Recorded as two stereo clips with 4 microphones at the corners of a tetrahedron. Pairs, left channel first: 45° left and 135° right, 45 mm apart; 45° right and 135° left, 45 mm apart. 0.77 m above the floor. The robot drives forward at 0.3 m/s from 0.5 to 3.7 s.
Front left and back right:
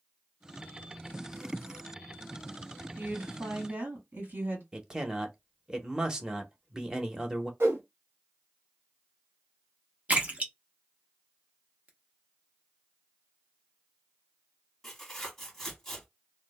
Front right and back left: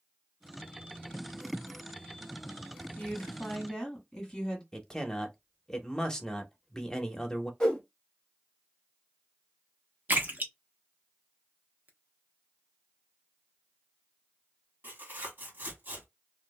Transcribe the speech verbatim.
You'd find out if you had... It cannot, it must not be any other way.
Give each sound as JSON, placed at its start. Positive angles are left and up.
{"t": 3.0, "sound": "a woman speaking", "azimuth_deg": -105, "distance_m": 1.4}
{"t": 4.7, "sound": "a man speaking", "azimuth_deg": -85, "distance_m": 0.6}
{"t": 7.6, "sound": "a whoosh", "azimuth_deg": -120, "distance_m": 0.9}
{"t": 10.1, "sound": "a splash", "azimuth_deg": 175, "distance_m": 0.8}
{"t": 14.8, "sound": "tearing paper", "azimuth_deg": 130, "distance_m": 1.5}